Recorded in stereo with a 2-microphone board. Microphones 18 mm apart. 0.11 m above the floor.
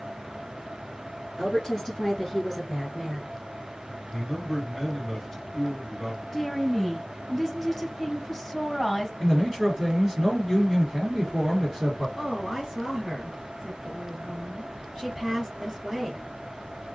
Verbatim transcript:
Albert testified that he was a bad man. He numbered men enough to kill without... Dearie me, and isn't it a thing for sore eyes? In the nature of things, no union can be formed except what... Oh, I saw her, said the old woman. She passed this way.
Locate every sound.
1.4 s a woman speaking: 30° left (ahead or behind), 2.5 m; by 3.3 s 25° left (ahead or behind), 1.8 m
4.1 s a man speaking: 10° left (ahead or behind), 2.5 m
6.3 s a woman speaking: 10° left (ahead or behind), 2.5 m
9.2 s a man speaking: 15° right (ahead or behind), 1.8 m
12.2 s a woman speaking: 20° right (ahead or behind), 1.3 m